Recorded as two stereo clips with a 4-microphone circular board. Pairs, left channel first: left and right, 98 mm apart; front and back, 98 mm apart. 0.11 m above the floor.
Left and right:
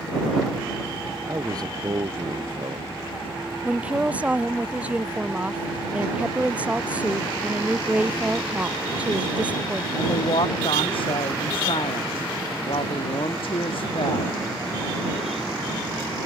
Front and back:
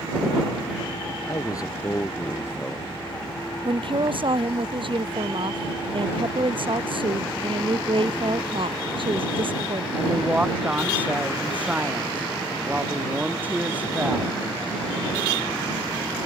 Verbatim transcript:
That was a cold room, though. When Carol saw him with his uniform off, and a pepper and salt suit, and a new gray felt hat, she was disappointed. And they walked on side in triumph, while the warm tears fell.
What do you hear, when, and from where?
1.3 s a man speaking: 45° right; by 2.9 s 70° right
3.6 s a woman speaking: 165° right
9.9 s a woman speaking: 110° left